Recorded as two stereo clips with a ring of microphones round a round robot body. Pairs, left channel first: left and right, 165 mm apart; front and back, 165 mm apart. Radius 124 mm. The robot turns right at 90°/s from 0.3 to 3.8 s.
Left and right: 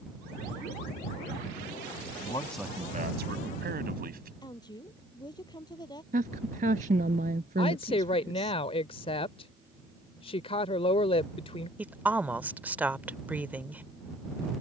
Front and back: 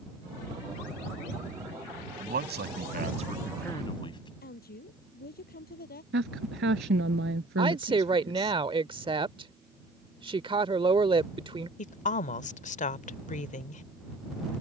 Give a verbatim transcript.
Looks like the bats were comparatively few. And you? Will you come to the deck? Have compassion on my infirmities. I'd say right now, except... She caught her lower lip between... He almost stopped breathing.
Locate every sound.
2.2 s a man speaking: 150° left; by 4.3 s 70° right
4.4 s a woman speaking: 25° left
6.1 s a woman speaking: 150° right
7.6 s a woman speaking: 135° left
11.8 s a woman speaking: 15° right